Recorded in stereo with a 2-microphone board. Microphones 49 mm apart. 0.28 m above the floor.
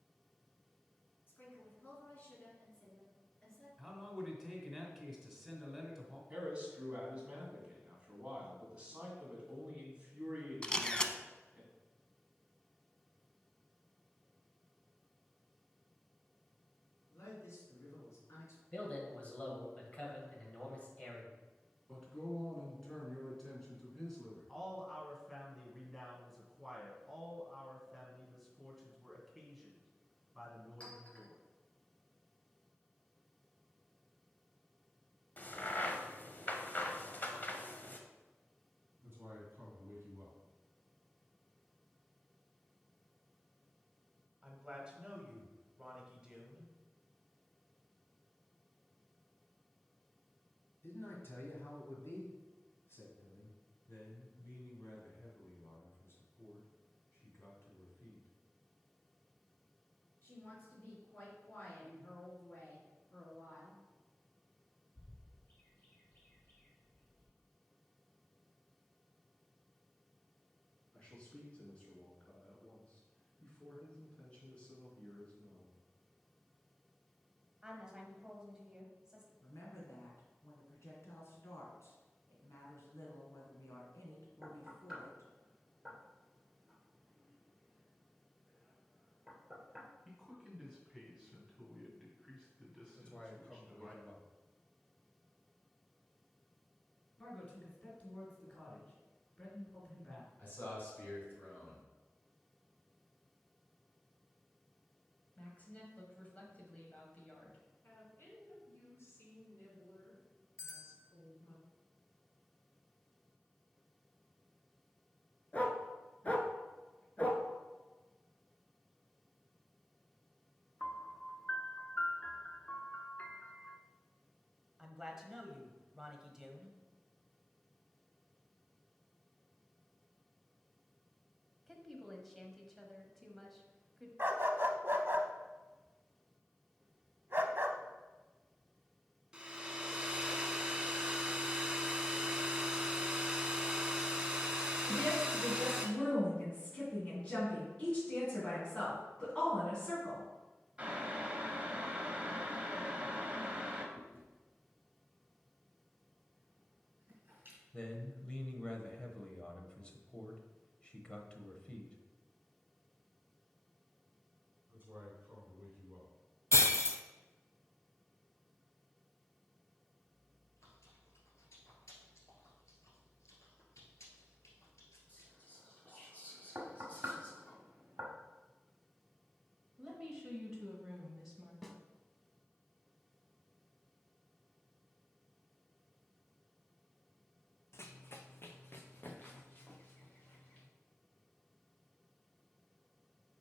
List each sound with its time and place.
1.3 s a woman speaking: 45° left (ahead or behind), 2.5 m; by 3.7 s 15° left (ahead or behind), 4 m
3.8 s a man speaking: centre (ahead or behind), 1.7 m
6.3 s a man speaking: 25° right (ahead or behind), 2.0 m
10.6 s a camera shutter: 20° left (ahead or behind), 0.5 m
17.1 s a man speaking: 70° left (ahead or behind), 3 m
18.7 s a man speaking: 25° left (ahead or behind), 1.6 m
21.9 s a man speaking: 10° left (ahead or behind), 3 m
24.5 s a man speaking: centre (ahead or behind), 2 m
30.8 s a clink: 25° left (ahead or behind), 3 m
35.4 s a crack: 40° left (ahead or behind), 0.8 m
39.0 s a man speaking: 40° right (ahead or behind), 3 m
44.4 s a man speaking: 20° right (ahead or behind), 1.4 m
50.8 s a man speaking: 50° left (ahead or behind), 1.9 m
53.9 s a man speaking: 55° left (ahead or behind), 2 m
60.2 s a woman speaking: 40° left (ahead or behind), 2.5 m
65.0 s a bird: 40° left (ahead or behind), 2.5 m
70.9 s a man speaking: 25° left (ahead or behind), 3 m
77.6 s a woman speaking: 15° right (ahead or behind), 1.5 m
79.4 s a woman speaking: 65° left (ahead or behind), 2.5 m
84.4 s knocking: 5° right (ahead or behind), 3 m
90.0 s a man speaking: centre (ahead or behind), 2 m
93.0 s a man speaking: 20° left (ahead or behind), 1.1 m
97.2 s a man speaking: 30° left (ahead or behind), 2.5 m
100.4 s a man speaking: 35° left (ahead or behind), 3 m
105.4 s a woman speaking: 30° left (ahead or behind), 1.8 m
107.8 s a woman speaking: 55° left (ahead or behind), 3 m
110.6 s a bell: 85° left, 0.9 m
115.5 s a dog barking: 30° left (ahead or behind), 0.9 m
120.8 s a piano: 25° left (ahead or behind), 0.5 m
124.8 s a man speaking: 10° right (ahead or behind), 1.1 m
131.7 s a woman speaking: 5° left (ahead or behind), 1.2 m
134.2 s a dog barking: 45° right (ahead or behind), 0.6 m
139.3 s a hair dryer: 15° right (ahead or behind), 0.9 m
144.9 s a woman speaking: 20° left (ahead or behind), 3 m
150.8 s boiling: 25° right (ahead or behind), 0.9 m
153.9 s chewing: 45° right (ahead or behind), 2.5 m
157.7 s a man speaking: 20° left (ahead or behind), 0.9 m
164.7 s a man speaking: 35° right (ahead or behind), 3 m
166.5 s breaking glass: 70° left (ahead or behind), 0.7 m
170.0 s chewing: 85° left, 1.7 m
175.1 s whispering: 35° left (ahead or behind), 2.5 m
176.6 s knocking: 45° right (ahead or behind), 1.4 m
179.8 s a woman speaking: 10° right (ahead or behind), 1.2 m
181.6 s a snare drum: 5° left (ahead or behind), 0.7 m
187.7 s running footsteps: 60° left (ahead or behind), 0.7 m; by 190.7 s 30° left (ahead or behind), 2.5 m